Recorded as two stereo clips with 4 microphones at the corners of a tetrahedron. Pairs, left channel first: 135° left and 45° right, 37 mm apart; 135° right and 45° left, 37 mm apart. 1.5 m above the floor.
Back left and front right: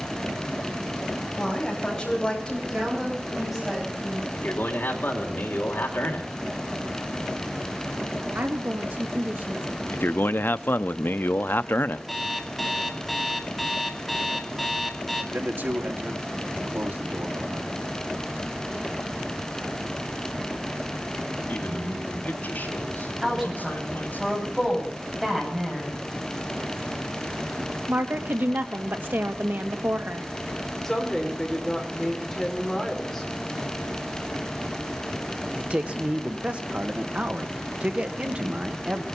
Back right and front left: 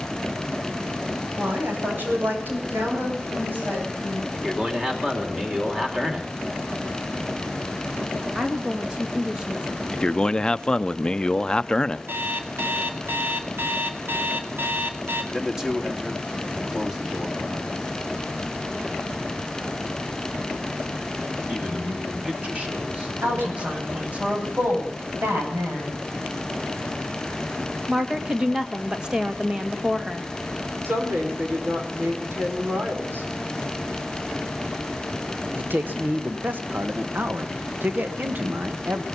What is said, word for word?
Why? I thought you would like to download things that... You're going to have fun with me. You'll have to earn it. I would go on two conditions. If you're going to have fun with me, you'll have to earn it. Then the two enter and close the door. Even the picture shows. Albert Simon are a bold, bad man. Margaret could do nothing but stare at the man before her. Some days they did not make ten miles. It takes me the best part of an hour to get into my every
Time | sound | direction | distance
1.4 | a woman speaking | 60° left | 9 m
2.7 | a woman speaking | 35° left | 10 m
4.3 | a man speaking | 110° left | 4 m
8.3 | a woman speaking | 25° right | 2 m
9.9 | a man speaking | 155° left | 0.7 m
12.1 | an alarm clock | 45° left | 2.0 m
15.3 | a man speaking | 35° right | 2.5 m
21.5 | a man speaking | 100° left | 4.5 m
23.2 | a woman speaking | 35° left | 8.5 m
27.9 | a woman speaking | 25° right | 1.6 m
30.9 | a woman speaking | 55° left | 5 m
35.5 | a man speaking | 10° left | 1.3 m